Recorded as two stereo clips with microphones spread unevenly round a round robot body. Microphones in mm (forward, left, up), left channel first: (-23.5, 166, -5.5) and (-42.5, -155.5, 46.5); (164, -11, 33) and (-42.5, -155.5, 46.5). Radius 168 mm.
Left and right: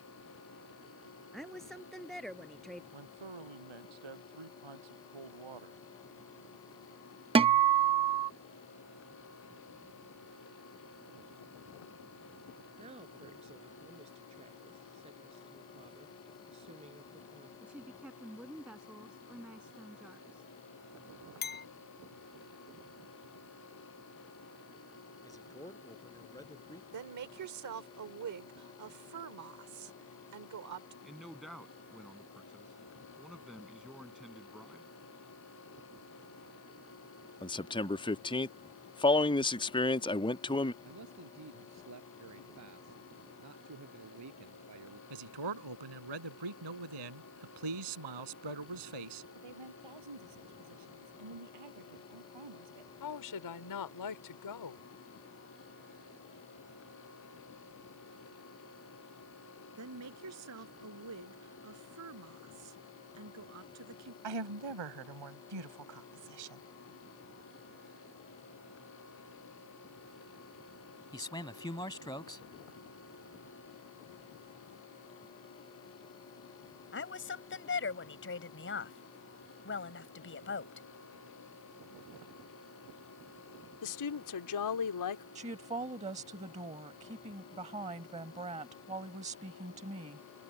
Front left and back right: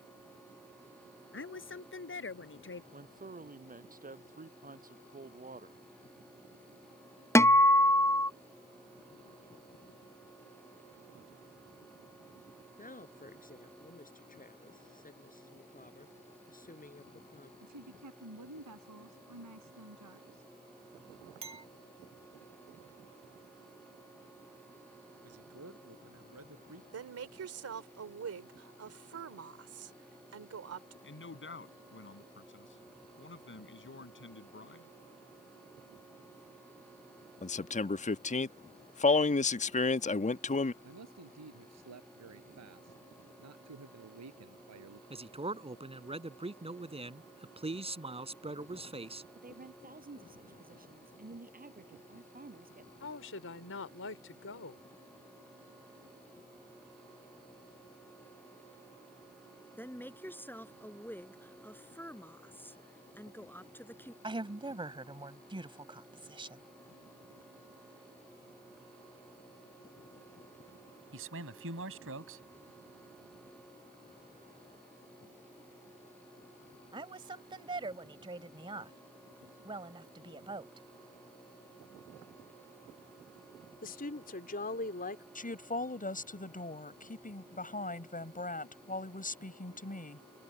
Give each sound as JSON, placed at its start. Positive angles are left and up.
{"t": 1.3, "sound": "a woman speaking", "azimuth_deg": -5}
{"t": 2.9, "sound": "a man speaking", "azimuth_deg": -90}
{"t": 7.3, "sound": "a guitar", "azimuth_deg": -20}
{"t": 12.8, "sound": "a woman speaking", "azimuth_deg": -20}
{"t": 17.6, "sound": "a woman speaking", "azimuth_deg": 180}
{"t": 21.4, "sound": "a clink", "azimuth_deg": 145}
{"t": 25.2, "sound": "a man speaking", "azimuth_deg": 165}
{"t": 26.9, "sound": "a woman speaking", "azimuth_deg": -130}
{"t": 31.0, "sound": "a man speaking", "azimuth_deg": -5}
{"t": 37.4, "sound": "a man speaking", "azimuth_deg": 45}
{"t": 40.8, "sound": "a man speaking", "azimuth_deg": -130}
{"t": 45.1, "sound": "a man speaking", "azimuth_deg": -80}
{"t": 49.4, "sound": "a woman speaking", "azimuth_deg": -90}
{"t": 53.0, "sound": "a woman speaking", "azimuth_deg": 75}
{"t": 59.8, "sound": "a woman speaking", "azimuth_deg": -45}
{"t": 64.2, "sound": "a woman speaking", "azimuth_deg": -75}
{"t": 71.1, "sound": "a man speaking", "azimuth_deg": 165}
{"t": 76.9, "sound": "a woman speaking", "azimuth_deg": 140}
{"t": 83.8, "sound": "a woman speaking", "azimuth_deg": 90}
{"t": 85.3, "sound": "a woman speaking", "azimuth_deg": -20}